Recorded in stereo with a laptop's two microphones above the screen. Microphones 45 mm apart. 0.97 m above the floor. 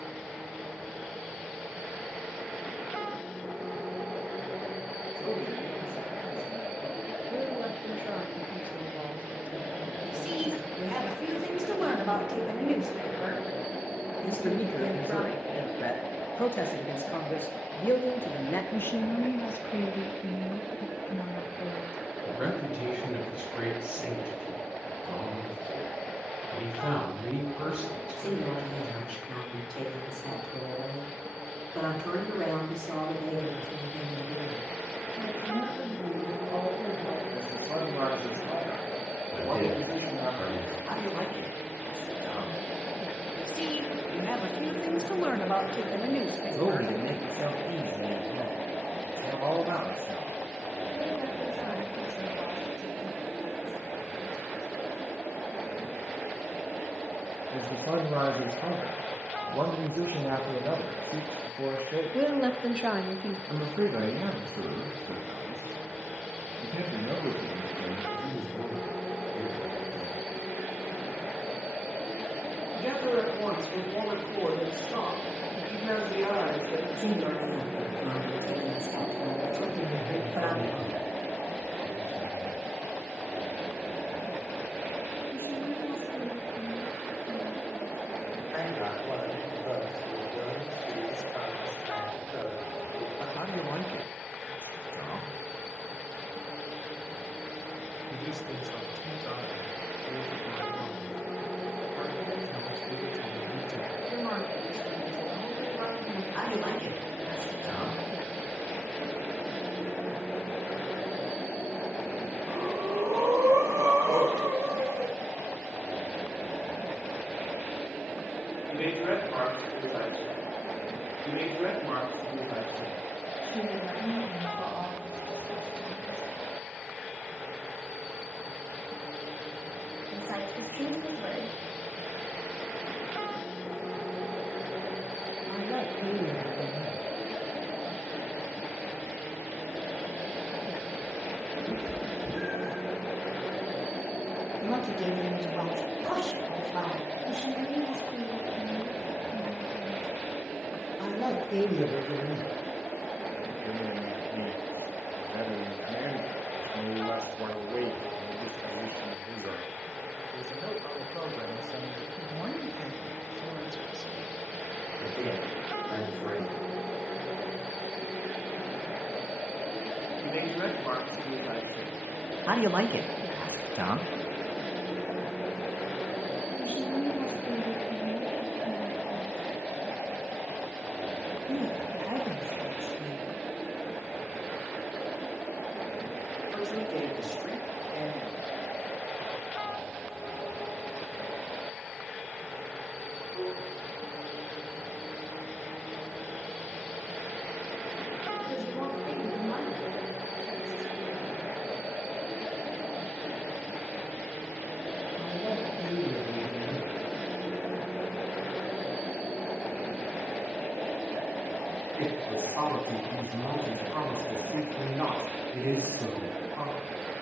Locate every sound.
5.2 s a man speaking: 60° left (ahead or behind), 0.9 m
7.3 s a woman speaking: 35° right (ahead or behind), 0.7 m
10.0 s a woman speaking: 15° right (ahead or behind), 0.8 m
14.2 s a man speaking: 45° left (ahead or behind), 0.6 m
18.7 s a woman speaking: 50° left (ahead or behind), 0.6 m
22.2 s a man speaking: 25° right (ahead or behind), 2.5 m
28.2 s a woman speaking: 5° left (ahead or behind), 3 m
35.1 s a woman speaking: 40° right (ahead or behind), 1.5 m
37.3 s a man speaking: 50° right (ahead or behind), 1.2 m
39.3 s a man speaking: 35° right (ahead or behind), 1.9 m
40.9 s a man speaking: 35° right (ahead or behind), 1.7 m
43.4 s a woman speaking: 20° left (ahead or behind), 0.5 m
46.5 s a man speaking: 50° right (ahead or behind), 0.6 m
50.9 s a woman speaking: 20° left (ahead or behind), 0.8 m
57.5 s a man speaking: 45° right (ahead or behind), 0.6 m
62.1 s a woman speaking: 25° right (ahead or behind), 0.6 m
63.5 s a man speaking: 80° right, 0.7 m
68.1 s a man speaking: 10° left (ahead or behind), 1.7 m
72.7 s a woman speaking: 10° left (ahead or behind), 1.8 m
77.0 s a woman speaking: 60° right (ahead or behind), 1.5 m
79.5 s a man speaking: 5° left (ahead or behind), 3.5 m
85.3 s a woman speaking: 60° left (ahead or behind), 1.0 m
88.5 s a man speaking: 5° left (ahead or behind), 2.5 m
93.3 s a man speaking: 55° left (ahead or behind), 0.6 m
98.1 s a man speaking: 15° left (ahead or behind), 1.0 m
104.1 s a woman speaking: 5° right (ahead or behind), 3.5 m
106.3 s a man speaking: 20° left (ahead or behind), 3 m
112.5 s breathing: 80° right, 0.7 m
118.7 s a man speaking: 25° left (ahead or behind), 2 m
121.2 s a man speaking: 40° right (ahead or behind), 2 m
123.4 s a woman speaking: 25° right (ahead or behind), 1.3 m
130.1 s a woman speaking: 50° right (ahead or behind), 1.0 m
135.5 s a man speaking: 40° right (ahead or behind), 0.7 m
141.7 s a cat meowing: 5° left (ahead or behind), 1.1 m
144.6 s a woman speaking: 10° left (ahead or behind), 1.2 m
147.2 s a woman speaking: 15° left (ahead or behind), 0.8 m
151.0 s a man speaking: 5° left (ahead or behind), 0.7 m
153.6 s a man speaking: 60° right (ahead or behind), 0.8 m
160.3 s a man speaking: 15° left (ahead or behind), 1.1 m
162.2 s a woman speaking: 5° right (ahead or behind), 0.9 m
165.0 s a man speaking: 15° left (ahead or behind), 2.5 m
170.2 s a man speaking: 50° left (ahead or behind), 0.8 m
172.5 s a man speaking: 40° right (ahead or behind), 0.5 m
176.6 s a woman speaking: 35° left (ahead or behind), 1.1 m
181.5 s a woman speaking: 65° right (ahead or behind), 1.0 m
186.5 s a man speaking: 15° right (ahead or behind), 2 m
193.3 s a piano: centre (ahead or behind), 2.0 m
198.4 s a woman speaking: 5° right (ahead or behind), 1.7 m
205.2 s a man speaking: 15° right (ahead or behind), 1.4 m
212.0 s a man speaking: 45° right (ahead or behind), 1.9 m